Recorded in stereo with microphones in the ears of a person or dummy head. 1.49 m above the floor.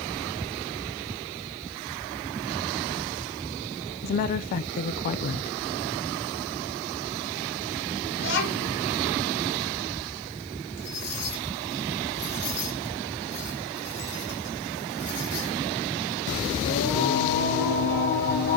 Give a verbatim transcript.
As a matter of fact, they were quite right.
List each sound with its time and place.
4.0 s a woman speaking: 45° left (ahead or behind), 0.5 m
8.2 s a child speaking: 75° left (ahead or behind), 3.5 m
10.8 s cutlery clinking: 55° left (ahead or behind), 4 m
16.6 s singing: 55° left (ahead or behind), 5.5 m